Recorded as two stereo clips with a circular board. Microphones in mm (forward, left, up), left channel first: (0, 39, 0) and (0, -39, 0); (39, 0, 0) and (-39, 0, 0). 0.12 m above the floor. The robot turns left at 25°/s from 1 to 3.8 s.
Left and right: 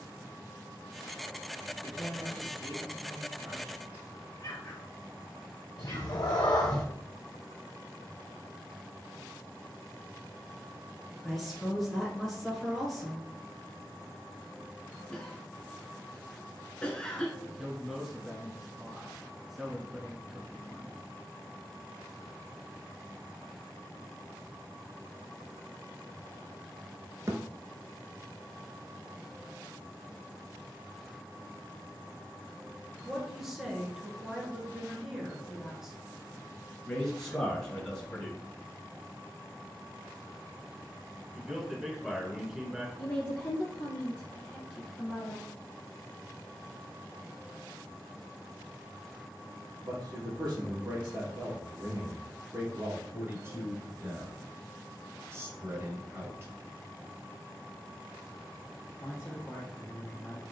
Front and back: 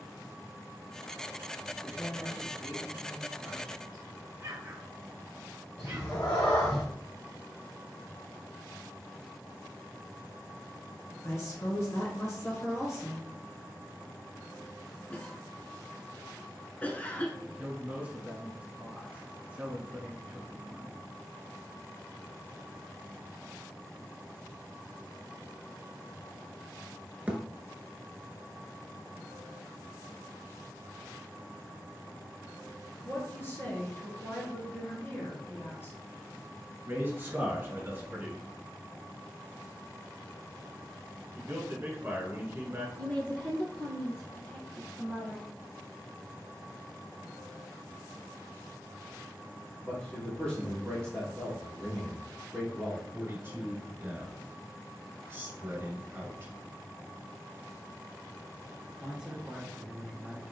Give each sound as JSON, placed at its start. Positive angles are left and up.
{"t": 1.8, "sound": "a woman speaking", "azimuth_deg": -50, "distance_m": 1.9}
{"t": 4.4, "sound": "an explosion", "azimuth_deg": 120, "distance_m": 1.3}
{"t": 5.8, "sound": "a cat meowing", "azimuth_deg": 55, "distance_m": 1.3}
{"t": 11.2, "sound": "a woman speaking", "azimuth_deg": 5, "distance_m": 2.0}
{"t": 15.1, "sound": "a cough", "azimuth_deg": 30, "distance_m": 1.1}
{"t": 17.4, "sound": "a man speaking", "azimuth_deg": -175, "distance_m": 1.1}
{"t": 27.3, "sound": "a thud", "azimuth_deg": -115, "distance_m": 0.8}
{"t": 33.0, "sound": "a woman speaking", "azimuth_deg": -10, "distance_m": 1.5}
{"t": 36.9, "sound": "a man speaking", "azimuth_deg": 160, "distance_m": 1.9}
{"t": 41.3, "sound": "a man speaking", "azimuth_deg": -170, "distance_m": 1.7}
{"t": 43.0, "sound": "a woman speaking", "azimuth_deg": 35, "distance_m": 1.7}
{"t": 49.8, "sound": "a man speaking", "azimuth_deg": -75, "distance_m": 2.0}
{"t": 53.1, "sound": "a man speaking", "azimuth_deg": -130, "distance_m": 1.6}
{"t": 59.0, "sound": "a man speaking", "azimuth_deg": 110, "distance_m": 1.8}